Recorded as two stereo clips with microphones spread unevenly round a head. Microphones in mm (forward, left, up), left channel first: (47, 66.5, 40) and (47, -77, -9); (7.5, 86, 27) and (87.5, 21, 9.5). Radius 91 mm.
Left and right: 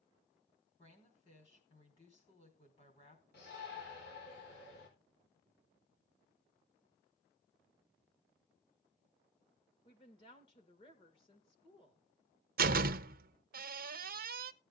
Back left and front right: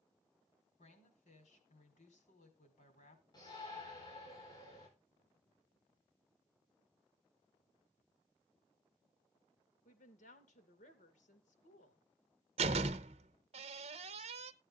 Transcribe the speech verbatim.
Drain the fish and reduce the liquid by wrapping. We've been down to the river since school.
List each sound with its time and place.
0.8 s a woman speaking: 145° left, 4.5 m
3.3 s a shout: 90° left, 5 m
9.8 s a woman speaking: 155° left, 2.5 m
12.6 s a door slam: 70° right, 0.8 m